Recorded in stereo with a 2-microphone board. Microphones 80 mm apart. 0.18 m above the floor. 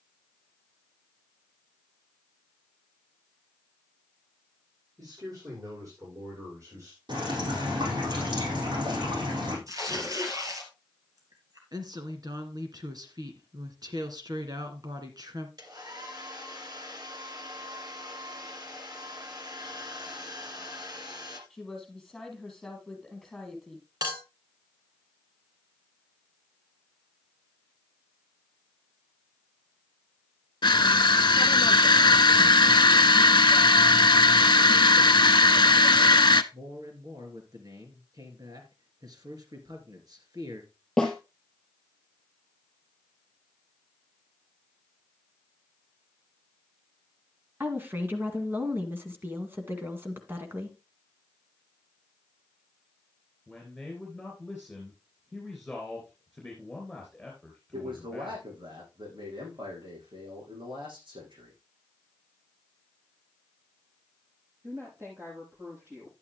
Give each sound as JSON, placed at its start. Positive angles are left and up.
{"t": 5.0, "sound": "a man speaking", "side_deg": -50, "distance_m": 8.5}
{"t": 7.1, "sound": "dripping", "side_deg": -70, "distance_m": 6.0}
{"t": 9.7, "sound": "tearing paper", "side_deg": -45, "distance_m": 2.0}
{"t": 11.7, "sound": "a woman speaking", "side_deg": -55, "distance_m": 2.0}
{"t": 15.6, "sound": "a hair dryer", "side_deg": -55, "distance_m": 2.5}
{"t": 21.5, "sound": "a woman speaking", "side_deg": 0, "distance_m": 4.5}
{"t": 24.0, "sound": "a bell", "side_deg": -55, "distance_m": 3.5}
{"t": 30.6, "sound": "crushing", "side_deg": 65, "distance_m": 0.5}
{"t": 36.5, "sound": "a man speaking", "side_deg": -50, "distance_m": 3.0}
{"t": 41.0, "sound": "a snare drum", "side_deg": 0, "distance_m": 5.0}
{"t": 47.6, "sound": "a woman speaking", "side_deg": -25, "distance_m": 1.9}
{"t": 53.5, "sound": "a man speaking", "side_deg": 0, "distance_m": 3.0}
{"t": 57.7, "sound": "a man speaking", "side_deg": -85, "distance_m": 7.5}
{"t": 64.6, "sound": "a woman speaking", "side_deg": -35, "distance_m": 6.5}